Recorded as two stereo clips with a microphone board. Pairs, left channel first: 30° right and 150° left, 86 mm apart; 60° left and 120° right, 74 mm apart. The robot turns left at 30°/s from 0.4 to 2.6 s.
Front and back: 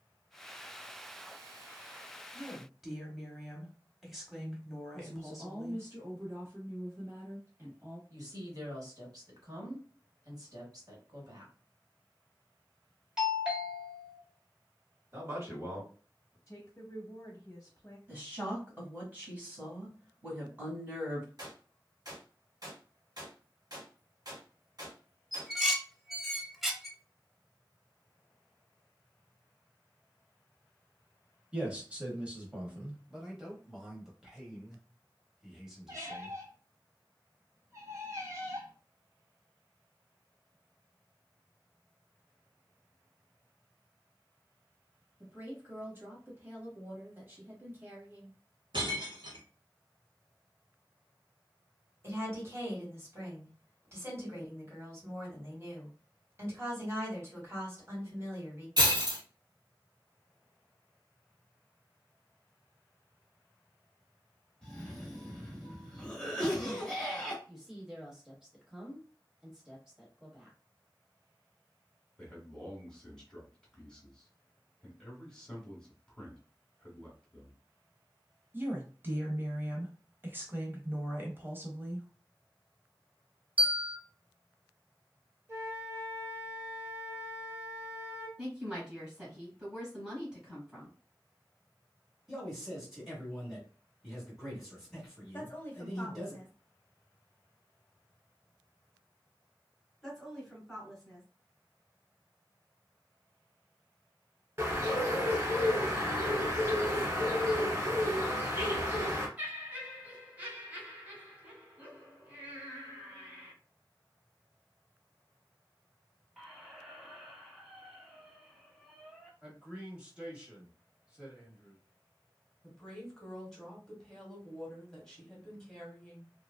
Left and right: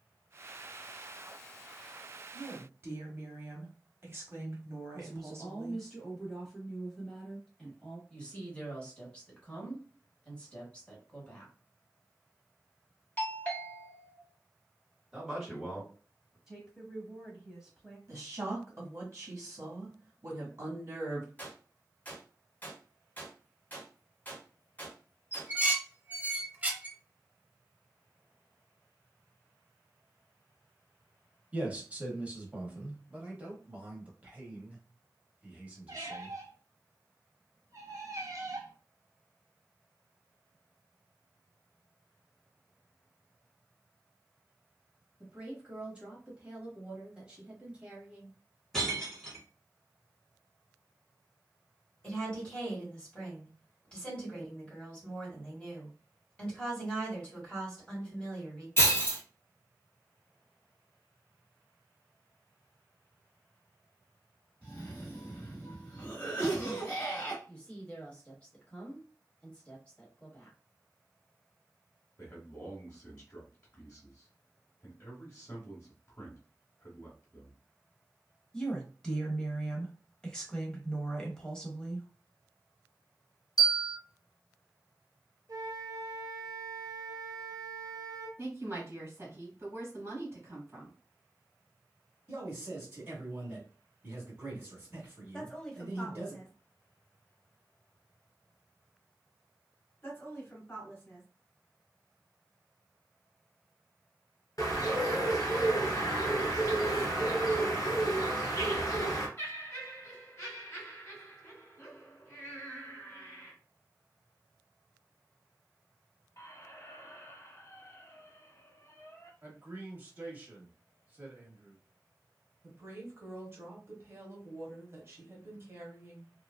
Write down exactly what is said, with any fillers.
"Oh, dear Miriam," exclaimed Nora It was all impulsively. Mister Oberdoffer knew of the matter, and all... You see, there are steps that come and steps that go back. Not much, it won't. Take the reward he has planned. The shock of what she saw would have unnerved. "Yes," said Missus Boffin. "But I don't mind the pain," he hastened to say. The brave girl dropped the pail of water that she had been carrying. It had decayed in the spring, disintegrating the girls more than they knew, and causing either to accost unfamiliar regions. There are steps that come and steps that go back. They had long since dropped to pieces, and every semblance of print had left them. "You're a dear, Miriam," exclaimed Nora impulsively. "Thank you, my dear," said he, "but where's the money to come from?" "He always says to everyone that he has the greatest respect for you. That's only from thoughtlessness. That's only from thoughtlessness. "At Green Station," said Andrew. The brave girl dropped the pail of water that she had been carrying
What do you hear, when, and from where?
2.3 s a woman speaking: 115° right, 1.2 m; by 5.9 s 125° right, 1.2 m
4.9 s a woman speaking: 145° left, 1.2 m
8.1 s a woman speaking: 130° left, 1.5 m
13.2 s a doorbell: 80° left, 1.6 m
15.1 s a man speaking: 160° left, 1.8 m
16.5 s a woman speaking: 35° right, 1.1 m
18.1 s a woman speaking: 155° right, 1.6 m
21.4 s a gunshot: 125° left, 1.3 m
25.3 s dishes clattering: 125° right, 0.6 m
31.5 s a man speaking: 160° right, 0.9 m
33.1 s a man speaking: 135° right, 1.1 m
35.9 s a squeak: 160° right, 0.8 m
45.2 s a woman speaking: 175° left, 1.3 m
48.7 s breaking glass: 145° left, 1.2 m
52.0 s a woman speaking: 125° left, 1.8 m
58.8 s breaking glass: 115° left, 1.2 m
64.6 s a cough: 40° left, 1.0 m
67.5 s a woman speaking: 85° left, 0.9 m
72.2 s a man speaking: 50° left, 1.1 m
78.5 s a woman speaking: 125° left, 1.0 m
83.6 s a bell: 80° left, 1.0 m
85.5 s a flute: 155° right, 1.2 m
88.4 s a woman speaking: 135° right, 1.8 m
92.3 s a man speaking: 120° right, 1.3 m
95.3 s a woman speaking: 5° right, 1.0 m
100.0 s a woman speaking: 55° left, 1.7 m
104.6 s a bird: 95° left, 1.4 m
109.4 s laughter: 90° left, 1.7 m
116.4 s a squeak: 65° left, 0.8 m
119.4 s a man speaking: 145° right, 1.2 m
122.6 s a woman speaking: 110° right, 1.5 m